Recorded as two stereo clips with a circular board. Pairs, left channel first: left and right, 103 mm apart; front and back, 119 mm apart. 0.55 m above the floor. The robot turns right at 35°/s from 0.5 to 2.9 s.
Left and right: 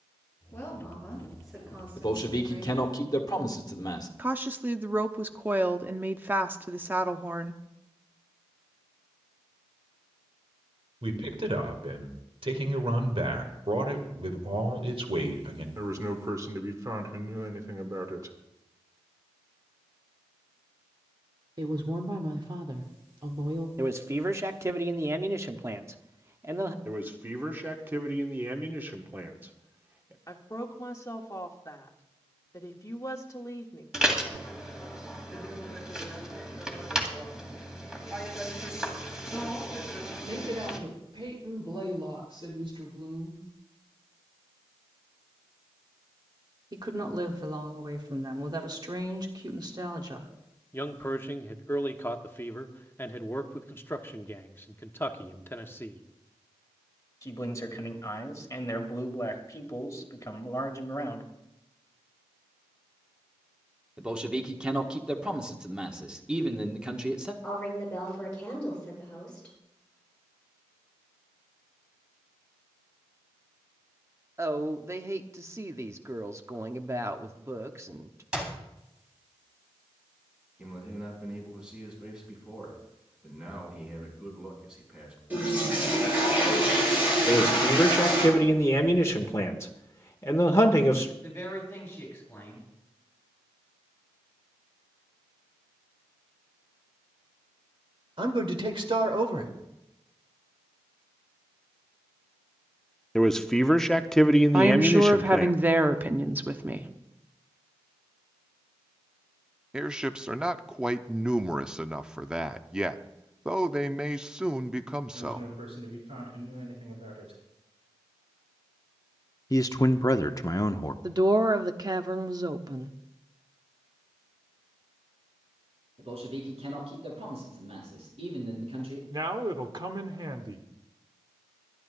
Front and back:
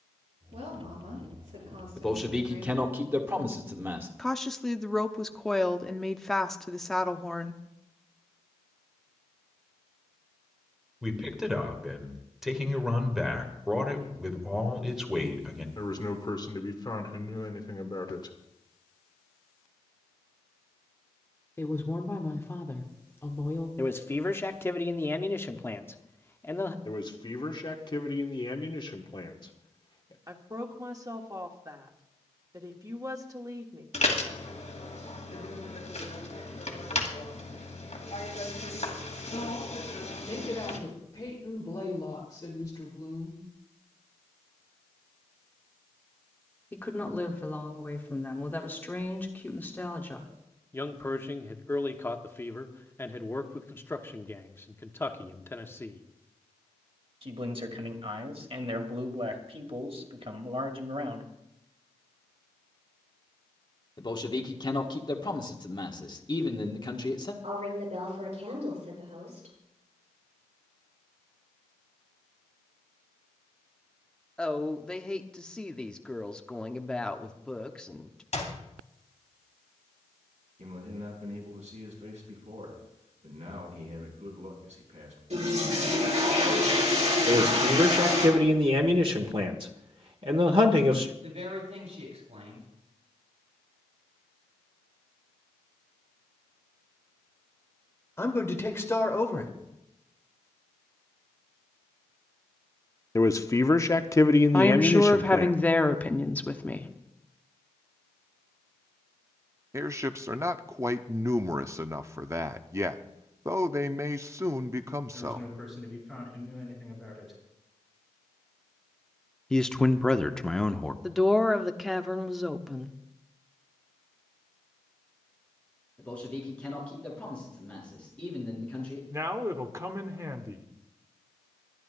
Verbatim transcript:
The Bolsheviki cannot keep their promises to the mass. Cautiously, the rope was coiled and made fast to the saddle horn. We picked it up and, taking a run back, brought it with all its weight again. There was no person to be found who knew anything about it. It was worn by my father, a loyal... There was feverish activity in the ammunition plants. And the... There was feverish activity in the ammunition plants. I broke myself off that, that if you was to leave me... Make it out of Peyton Blaylock, said Mister Bloom. He could not live for long away from them without a strange, acute nostalgia. Young Pershing had early caught the fever and had worked with construction gangs in Kentucky and Tennessee. She blinks her cunning eyes, and their blue-black pupils become large and round. The Bolsheviki cannot keep their promises to the masses, even in the country itself. I'll ring the bell for a candle, said the host. Oh, they hate to see these girls going about with books and... Himmler had not been able to see his face before, but now he had a good look as he passed. There was feverish activity in the ammunition plants, and the hunting of... The very thing, she explained. I'm going to take Star over it. There was feverish activity in the ammunition plant. I am sure of having their opinions with me. Airships are not quite numerous enough for that yet, though they may soon become so. There's no person to be found who knew anything about it. He is twin brother to my own horse. The door of the cavern was open. The Bolsheviki cannot keep their promises to the masses, even in the country. Now it'll come in handy.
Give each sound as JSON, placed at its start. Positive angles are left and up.
{"t": 0.5, "sound": "a woman speaking", "azimuth_deg": 150, "distance_m": 7.5}
{"t": 2.0, "sound": "a man speaking", "azimuth_deg": 85, "distance_m": 1.7}
{"t": 4.2, "sound": "a woman speaking", "azimuth_deg": -80, "distance_m": 0.7}
{"t": 11.0, "sound": "a man speaking", "azimuth_deg": -95, "distance_m": 2.0}
{"t": 15.8, "sound": "a man speaking", "azimuth_deg": -40, "distance_m": 1.8}
{"t": 21.6, "sound": "a woman speaking", "azimuth_deg": -65, "distance_m": 1.2}
{"t": 23.8, "sound": "a man speaking", "azimuth_deg": -50, "distance_m": 1.0}
{"t": 26.9, "sound": "a man speaking", "azimuth_deg": -25, "distance_m": 1.6}
{"t": 30.3, "sound": "a woman speaking", "azimuth_deg": 135, "distance_m": 1.5}
{"t": 33.9, "sound": "dishes clattering", "azimuth_deg": -5, "distance_m": 2.5}
{"t": 40.2, "sound": "a woman speaking", "azimuth_deg": -60, "distance_m": 9.5}
{"t": 46.7, "sound": "a woman speaking", "azimuth_deg": -65, "distance_m": 1.6}
{"t": 50.7, "sound": "a man speaking", "azimuth_deg": 45, "distance_m": 1.0}
{"t": 57.2, "sound": "a man speaking", "azimuth_deg": 145, "distance_m": 2.0}
{"t": 64.0, "sound": "a man speaking", "azimuth_deg": -15, "distance_m": 1.5}
{"t": 67.4, "sound": "a woman speaking", "azimuth_deg": 170, "distance_m": 9.5}
{"t": 74.4, "sound": "a woman speaking", "azimuth_deg": -75, "distance_m": 0.9}
{"t": 78.3, "sound": "a clap", "azimuth_deg": -10, "distance_m": 3.5}
{"t": 80.6, "sound": "a man speaking", "azimuth_deg": -170, "distance_m": 5.5}
{"t": 85.3, "sound": "a toilet flushing", "azimuth_deg": -165, "distance_m": 9.0}
{"t": 87.3, "sound": "a man speaking", "azimuth_deg": 145, "distance_m": 1.2}
{"t": 91.2, "sound": "a woman speaking", "azimuth_deg": 165, "distance_m": 9.5}
{"t": 98.2, "sound": "a man speaking", "azimuth_deg": -65, "distance_m": 1.9}
{"t": 103.2, "sound": "a man speaking", "azimuth_deg": 10, "distance_m": 0.7}
{"t": 104.5, "sound": "a woman speaking", "azimuth_deg": -50, "distance_m": 0.8}
{"t": 109.7, "sound": "a man speaking", "azimuth_deg": -160, "distance_m": 0.6}
{"t": 115.1, "sound": "a man speaking", "azimuth_deg": -90, "distance_m": 8.0}
{"t": 119.5, "sound": "a man speaking", "azimuth_deg": 80, "distance_m": 0.7}
{"t": 121.0, "sound": "a woman speaking", "azimuth_deg": -90, "distance_m": 0.8}
{"t": 126.0, "sound": "a man speaking", "azimuth_deg": -80, "distance_m": 7.0}
{"t": 129.1, "sound": "a man speaking", "azimuth_deg": -120, "distance_m": 1.3}